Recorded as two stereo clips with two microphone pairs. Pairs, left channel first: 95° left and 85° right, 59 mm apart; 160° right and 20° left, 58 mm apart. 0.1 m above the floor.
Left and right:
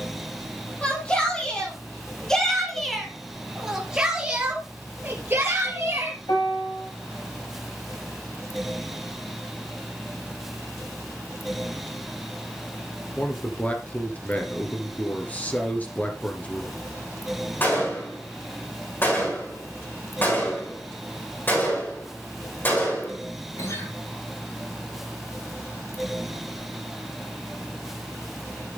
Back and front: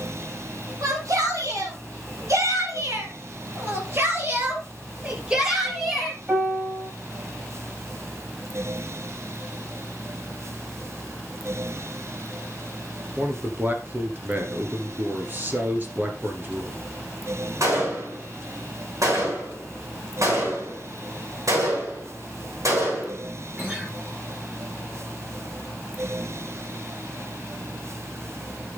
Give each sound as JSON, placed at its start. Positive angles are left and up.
{"t": 0.8, "sound": "a shout", "azimuth_deg": 30, "distance_m": 4.0}
{"t": 6.3, "sound": "a piano", "azimuth_deg": 85, "distance_m": 9.5}
{"t": 13.2, "sound": "a man speaking", "azimuth_deg": 50, "distance_m": 2.0}
{"t": 17.6, "sound": "a gunshot", "azimuth_deg": 45, "distance_m": 5.5}
{"t": 23.6, "sound": "a guitar", "azimuth_deg": 75, "distance_m": 8.0}